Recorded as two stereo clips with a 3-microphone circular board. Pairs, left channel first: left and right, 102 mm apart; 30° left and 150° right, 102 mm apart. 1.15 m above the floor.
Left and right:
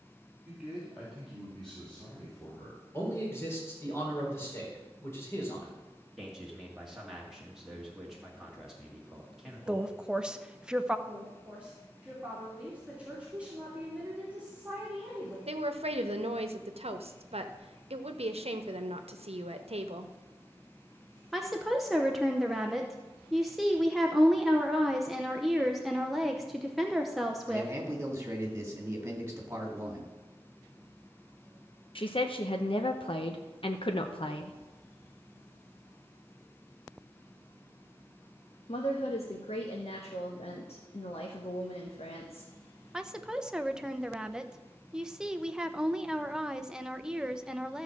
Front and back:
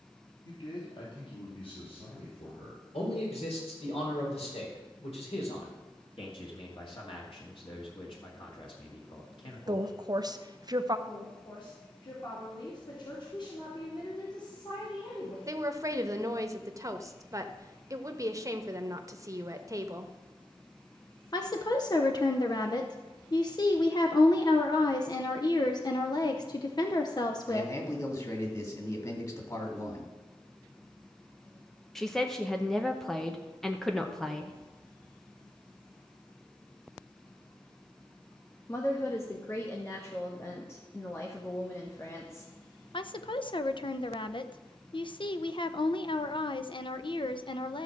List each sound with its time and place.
0.5 s a man speaking: 10° right, 2.5 m; by 2.8 s 10° left, 5 m
2.9 s a man speaking: 25° left, 4 m
6.2 s a man speaking: 5° right, 1.8 m
9.7 s a woman speaking: 170° right, 0.7 m
11.1 s a woman speaking: 10° right, 2.5 m
15.5 s a woman speaking: 90° right, 1.0 m
21.3 s a woman speaking: straight ahead, 0.7 m
27.5 s a man speaking: 25° right, 3 m
31.9 s a woman speaking: 115° left, 0.8 m
38.7 s a woman speaking: 95° left, 1.3 m
42.9 s a woman speaking: 5° right, 0.7 m